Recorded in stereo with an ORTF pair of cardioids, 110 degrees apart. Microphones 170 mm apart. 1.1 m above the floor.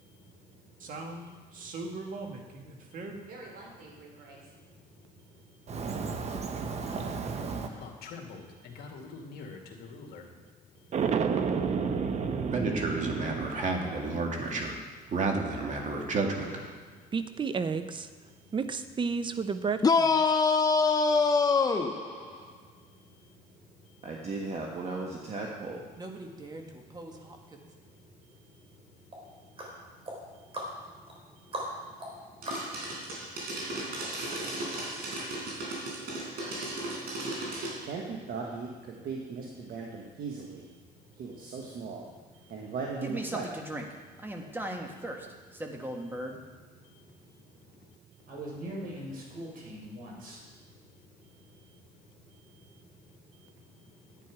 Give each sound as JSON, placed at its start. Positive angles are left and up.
{"t": 0.8, "sound": "a man speaking", "azimuth_deg": -55, "distance_m": 2.0}
{"t": 3.3, "sound": "a woman speaking", "azimuth_deg": -65, "distance_m": 3.5}
{"t": 5.7, "sound": "a bird", "azimuth_deg": -40, "distance_m": 1.0}
{"t": 7.8, "sound": "a man speaking", "azimuth_deg": 65, "distance_m": 2.0}
{"t": 10.9, "sound": "an explosion", "azimuth_deg": -40, "distance_m": 0.8}
{"t": 12.5, "sound": "a man speaking", "azimuth_deg": -50, "distance_m": 2.0}
{"t": 17.1, "sound": "a woman speaking", "azimuth_deg": -30, "distance_m": 0.7}
{"t": 19.8, "sound": "a shout", "azimuth_deg": 20, "distance_m": 0.5}
{"t": 24.0, "sound": "a man speaking", "azimuth_deg": -40, "distance_m": 1.3}
{"t": 26.0, "sound": "a woman speaking", "azimuth_deg": -25, "distance_m": 1.7}
{"t": 29.1, "sound": "ticking", "azimuth_deg": -35, "distance_m": 4.0}
{"t": 32.4, "sound": "a pop", "azimuth_deg": -65, "distance_m": 3.5}
{"t": 37.8, "sound": "a man speaking", "azimuth_deg": -65, "distance_m": 1.4}
{"t": 43.0, "sound": "a man speaking", "azimuth_deg": -15, "distance_m": 1.6}
{"t": 48.3, "sound": "a man speaking", "azimuth_deg": -60, "distance_m": 4.5}